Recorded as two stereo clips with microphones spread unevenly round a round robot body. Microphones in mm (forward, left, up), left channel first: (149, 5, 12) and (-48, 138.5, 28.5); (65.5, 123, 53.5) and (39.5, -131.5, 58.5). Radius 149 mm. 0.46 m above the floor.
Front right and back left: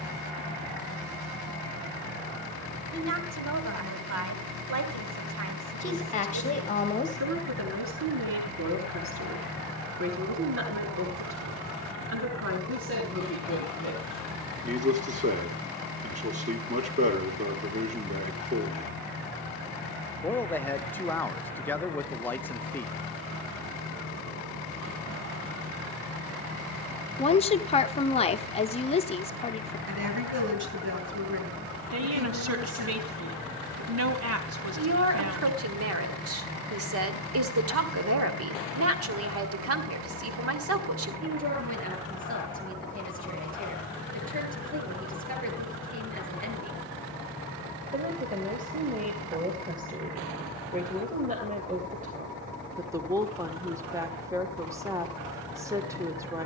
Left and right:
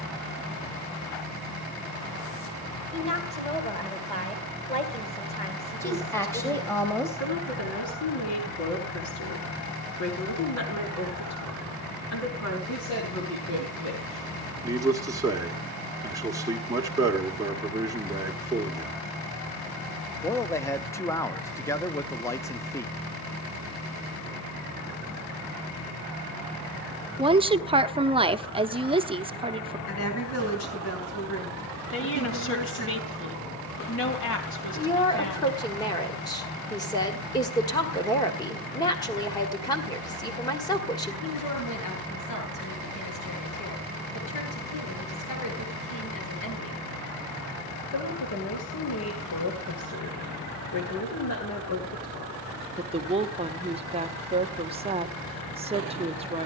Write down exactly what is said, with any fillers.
He knocked it over, I replied, liking sometimes She's just to actually visit. almost. I went with a nicely made boiled custard with a little nutmeg over the top, and the pie he said would be good with. Needless to say, I shall sleep much better with our provision bag full again. Boiled ahead two hours, together with the lights and feet. One should part from life as Ulysses parted from at every village the bell flew ringing. Diana searched vaguely, but no axe was to be found. You're approaching marriage, he said, is the talk of Araby. Naturally, I had to come here to see for myself what she... King Jordan went out himself to meet the famous charioteer, but turned to Clayton, who discovered the king as an enemy. Fill it with a nicely made boiled custard, with a little nutmeg over the top. But the wolf on whose back Bertho sat said to its rider,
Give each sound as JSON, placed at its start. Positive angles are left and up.
{"t": 2.9, "sound": "a woman speaking", "azimuth_deg": 150, "distance_m": 2.0}
{"t": 5.8, "sound": "a woman speaking", "azimuth_deg": 10, "distance_m": 1.7}
{"t": 7.2, "sound": "a woman speaking", "azimuth_deg": 115, "distance_m": 5.5}
{"t": 12.7, "sound": "a man speaking", "azimuth_deg": 110, "distance_m": 6.5}
{"t": 14.6, "sound": "a man speaking", "azimuth_deg": -170, "distance_m": 1.6}
{"t": 20.2, "sound": "a man speaking", "azimuth_deg": 25, "distance_m": 0.8}
{"t": 27.2, "sound": "a woman speaking", "azimuth_deg": -45, "distance_m": 0.8}
{"t": 29.9, "sound": "a woman speaking", "azimuth_deg": 105, "distance_m": 4.5}
{"t": 31.9, "sound": "a woman speaking", "azimuth_deg": 125, "distance_m": 2.5}
{"t": 34.8, "sound": "a woman speaking", "azimuth_deg": 155, "distance_m": 1.8}
{"t": 41.2, "sound": "a woman speaking", "azimuth_deg": 90, "distance_m": 8.0}
{"t": 47.9, "sound": "a woman speaking", "azimuth_deg": 90, "distance_m": 2.5}
{"t": 52.8, "sound": "a woman speaking", "azimuth_deg": -140, "distance_m": 0.9}